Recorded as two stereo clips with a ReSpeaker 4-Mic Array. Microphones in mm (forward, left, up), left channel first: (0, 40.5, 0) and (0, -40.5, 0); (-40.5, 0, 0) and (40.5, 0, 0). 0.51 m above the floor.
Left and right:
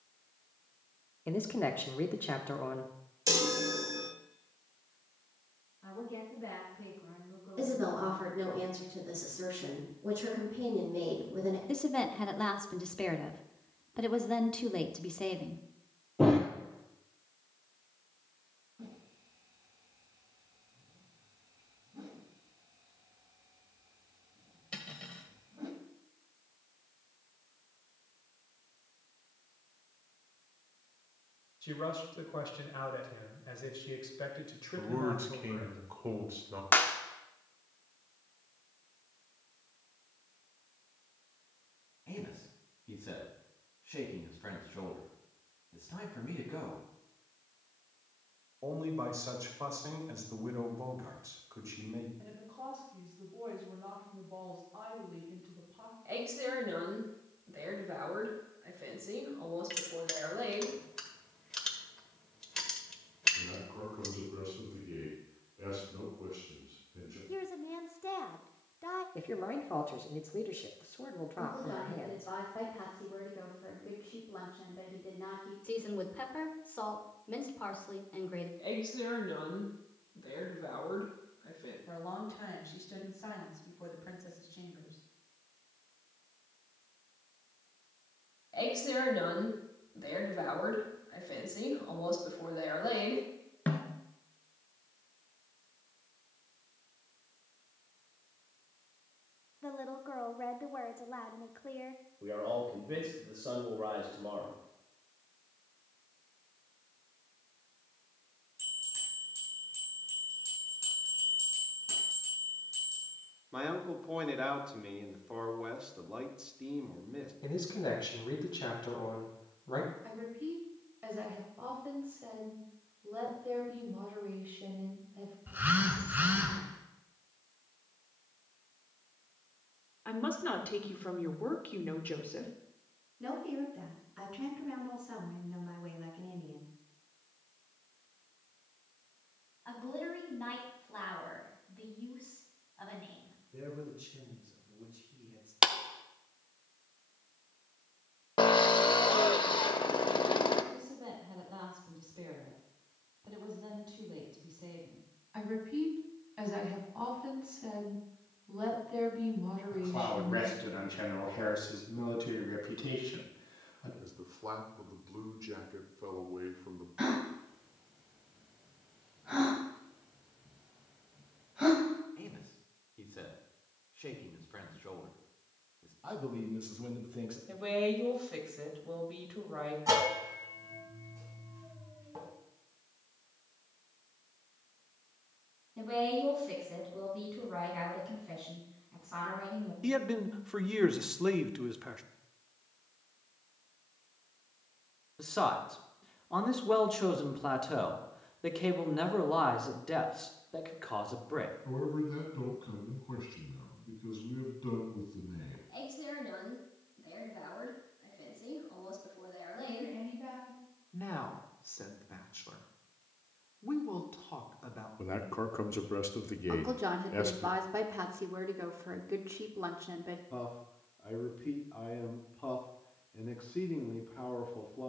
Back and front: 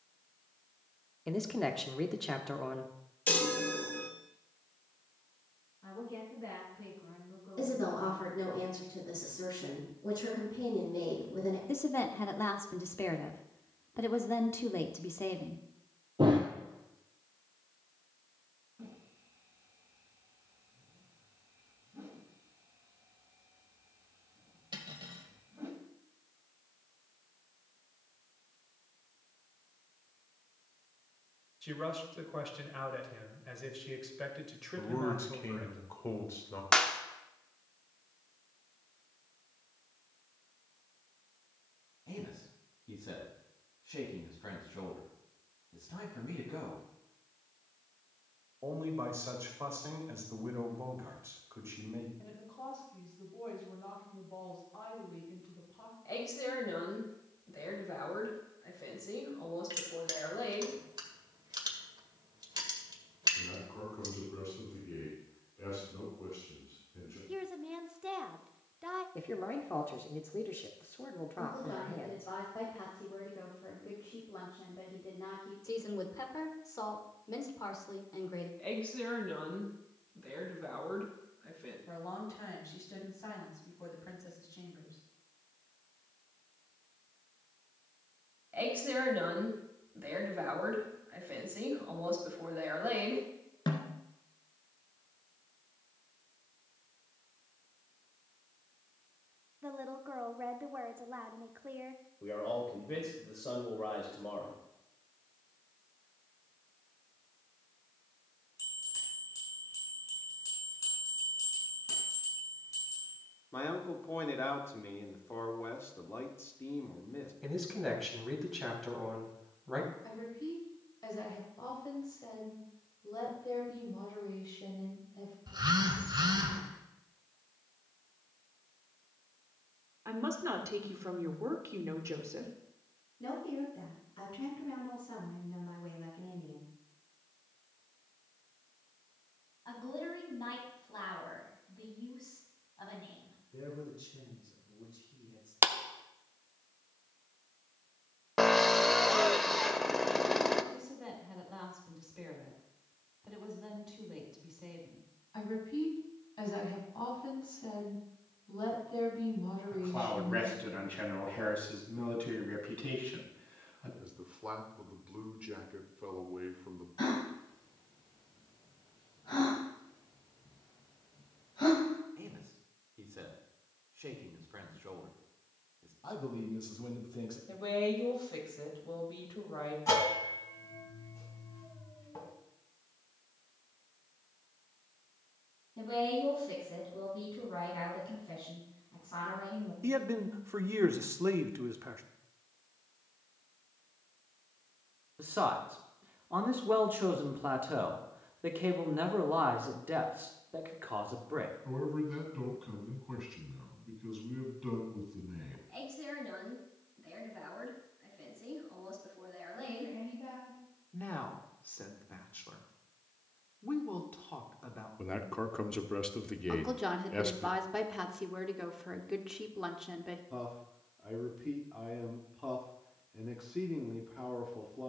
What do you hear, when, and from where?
1.3 s a man speaking: 95° left, 0.7 m
3.3 s a chime: 115° right, 1.0 m
5.8 s a woman speaking: 145° left, 5 m
7.6 s a woman speaking: 150° right, 5.5 m
11.7 s a woman speaking: 160° left, 0.8 m
16.2 s a thud: 5° left, 2.0 m
18.8 s a whoosh: 55° right, 1.8 m
24.7 s cutlery clinking: 10° left, 1.4 m
31.6 s a man speaking: 90° left, 2 m
34.8 s a man speaking: 135° right, 1.9 m
36.7 s a clap: 110° left, 0.8 m
42.1 s a man speaking: 150° left, 3 m
48.6 s a man speaking: 50° right, 2 m
52.2 s a woman speaking: 150° right, 3 m
56.0 s a woman speaking: 140° right, 3 m
59.7 s crushing: 5° left, 1.8 m
63.4 s a man speaking: 130° right, 3.5 m
67.3 s a woman speaking: 70° left, 0.9 m
69.2 s a man speaking: 135° left, 0.8 m
71.4 s a woman speaking: 140° left, 1.9 m
75.6 s a woman speaking: 155° left, 1.5 m
78.6 s a woman speaking: 105° left, 4.5 m
81.9 s a woman speaking: 135° left, 4 m
88.5 s a woman speaking: 65° left, 2.5 m
93.7 s a snare drum: 160° left, 1.7 m
99.6 s a woman speaking: 45° left, 0.9 m
102.2 s a man speaking: 135° right, 2 m
108.6 s a bell: 140° right, 6 m
113.5 s a man speaking: 160° right, 1.2 m
117.4 s a man speaking: 90° left, 3 m
120.0 s a woman speaking: 155° right, 3 m
125.5 s a phone buzzing: 25° right, 3 m
130.1 s a woman speaking: 30° left, 1.3 m
133.2 s a woman speaking: 170° right, 5 m
139.7 s a woman speaking: 160° left, 4 m
143.5 s a man speaking: 160° right, 5 m
145.6 s a clap: 25° right, 0.7 m
148.4 s a drill: 90° left, 0.5 m
150.7 s a woman speaking: 85° right, 2 m
155.3 s a woman speaking: 165° right, 4.5 m
159.7 s a man speaking: 110° left, 4 m
164.0 s a man speaking: 70° right, 1.3 m
167.0 s a gasp: 170° right, 3 m
172.2 s a man speaking: 35° left, 1.8 m
176.0 s a man speaking: 165° right, 3 m
177.5 s a woman speaking: 170° right, 3 m
179.9 s a bell: 135° right, 3 m
185.8 s a woman speaking: straight behind, 5 m
189.8 s a man speaking: 15° right, 0.7 m
195.2 s a man speaking: 10° left, 1.2 m
201.7 s a man speaking: 90° left, 5.5 m
205.7 s a woman speaking: 100° left, 4 m
209.6 s a woman speaking: straight behind, 5.5 m
210.9 s a woman speaking: 130° left, 1.3 m
215.0 s a man speaking: 105° left, 0.8 m
216.5 s a woman speaking: 80° right, 1.1 m
220.3 s a man speaking: 75° left, 1.2 m